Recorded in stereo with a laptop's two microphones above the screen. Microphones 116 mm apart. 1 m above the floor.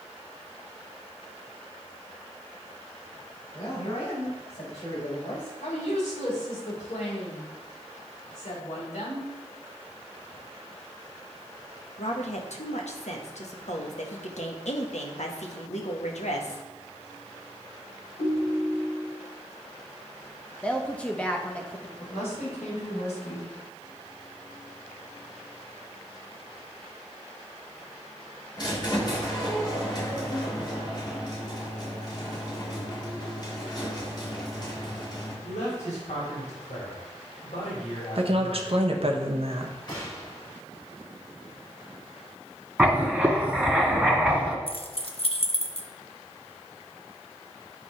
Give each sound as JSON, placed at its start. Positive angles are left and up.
{"t": 3.5, "sound": "a man speaking", "side_deg": 40, "distance_m": 3.5}
{"t": 5.6, "sound": "a woman speaking", "side_deg": 75, "distance_m": 3.0}
{"t": 12.0, "sound": "a woman speaking", "side_deg": 70, "distance_m": 1.1}
{"t": 18.2, "sound": "a ringtone", "side_deg": 70, "distance_m": 2.0}
{"t": 20.6, "sound": "a woman speaking", "side_deg": 10, "distance_m": 0.7}
{"t": 22.0, "sound": "a woman speaking", "side_deg": 65, "distance_m": 3.5}
{"t": 28.6, "sound": "a squeak", "side_deg": 35, "distance_m": 1.5}
{"t": 35.4, "sound": "a man speaking", "side_deg": 80, "distance_m": 3.0}
{"t": 38.1, "sound": "a woman speaking", "side_deg": -50, "distance_m": 0.9}
{"t": 39.9, "sound": "a gunshot", "side_deg": 35, "distance_m": 2.0}
{"t": 42.8, "sound": "writing", "side_deg": -10, "distance_m": 2.0}
{"t": 44.7, "sound": "keys jangling", "side_deg": 50, "distance_m": 0.7}